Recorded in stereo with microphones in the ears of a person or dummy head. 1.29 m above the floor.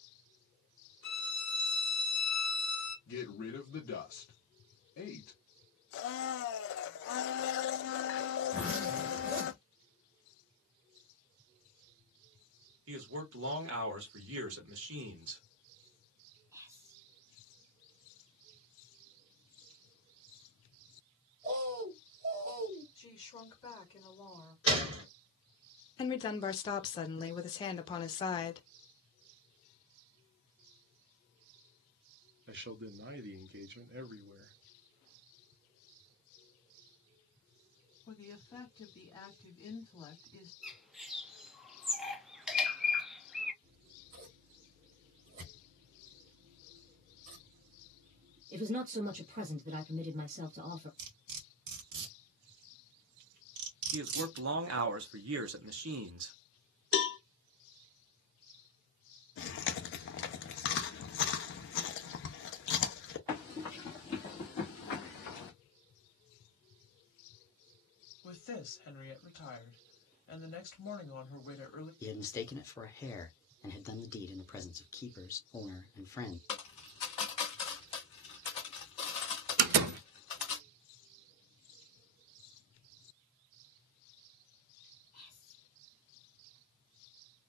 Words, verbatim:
Get rid of the dust. eight. He has worked long hours for years at machines. Oh, oh. G shrunk back in alarm. Henry Dunbar stopped suddenly with his hand upon his side. I shall deny the engagement everywhere. For the effect of the active intellect is... It was not so much a present that I permitted myself to offer. He has worked long hours for years at machines. With this, Henriette retired, and the next morning on her way to early... He had mistaken it for a hare, and had done the deed in the presence of keepers, owner, and friend.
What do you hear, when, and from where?
1.0 s a violin: 65° left (ahead or behind), 2 m
3.1 s a man speaking: 45° left (ahead or behind), 1.3 m
5.9 s a blender: 60° left (ahead or behind), 0.5 m
8.5 s a zipper: 5° right (ahead or behind), 1.1 m
12.9 s a man speaking: 70° right (ahead or behind), 1.5 m
16.5 s whispering: 20° right (ahead or behind), 0.8 m
21.4 s a bird: 50° right (ahead or behind), 1.9 m
23.0 s a woman speaking: 25° left (ahead or behind), 2.0 m
24.7 s a gunshot: 35° right (ahead or behind), 1.7 m
26.0 s a woman speaking: 25° left (ahead or behind), 0.8 m
32.5 s a man speaking: 55° right (ahead or behind), 0.8 m
38.1 s a woman speaking: 20° left (ahead or behind), 2 m
40.6 s a bird: 5° right (ahead or behind), 0.7 m
43.6 s scissors: 40° right (ahead or behind), 0.8 m
48.5 s a woman speaking: 40° right (ahead or behind), 1.3 m
51.0 s cutlery clinking: 60° right (ahead or behind), 1.3 m
53.9 s a man speaking: 70° right (ahead or behind), 0.7 m
56.9 s a cowbell: 60° left (ahead or behind), 1.1 m
59.4 s chewing: 50° left (ahead or behind), 0.7 m
63.3 s running footsteps: 15° left (ahead or behind), 1.6 m; by 65.5 s 45° left (ahead or behind), 2.5 m
68.2 s a woman speaking: 65° left (ahead or behind), 1.8 m
72.0 s a man speaking: 15° left (ahead or behind), 0.9 m
76.5 s a dropped coin: 35° left (ahead or behind), 2.0 m
79.6 s a door slam: 55° right (ahead or behind), 0.5 m
85.1 s whispering: 40° left (ahead or behind), 1.9 m